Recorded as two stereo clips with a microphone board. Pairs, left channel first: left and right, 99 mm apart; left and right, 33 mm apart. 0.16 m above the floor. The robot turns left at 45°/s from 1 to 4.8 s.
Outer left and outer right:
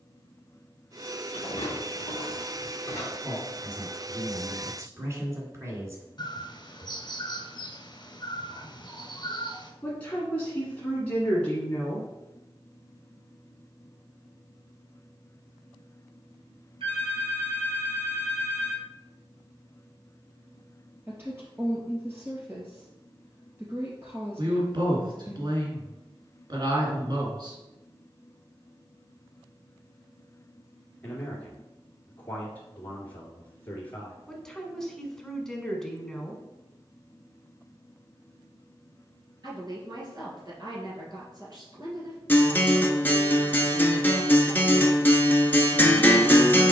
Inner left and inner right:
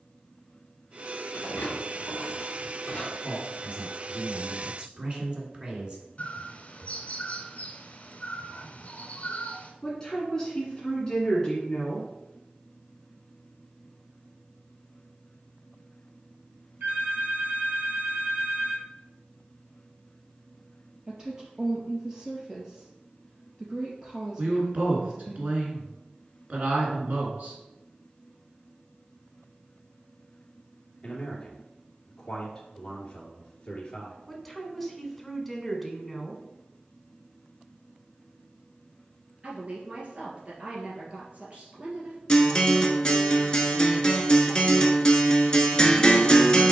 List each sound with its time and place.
1.3 s footsteps: 85° left, 3 m; by 3.1 s 20° left (ahead or behind), 3 m
3.2 s a man speaking: 60° right, 1.8 m; by 6.0 s 130° right, 1.8 m
6.2 s a bird: 45° left (ahead or behind), 0.9 m
9.8 s a woman speaking: 10° left (ahead or behind), 2 m
16.8 s a phone ringing: 70° right (ahead or behind), 2.5 m
21.1 s a woman speaking: 25° right (ahead or behind), 3.5 m
24.4 s a woman speaking: 45° right (ahead or behind), 2 m
31.0 s a man speaking: 15° left (ahead or behind), 2.5 m
34.3 s a woman speaking: 5° left (ahead or behind), 1.1 m
39.4 s a woman speaking: 45° right (ahead or behind), 3 m
42.3 s a guitar: 20° left (ahead or behind), 0.9 m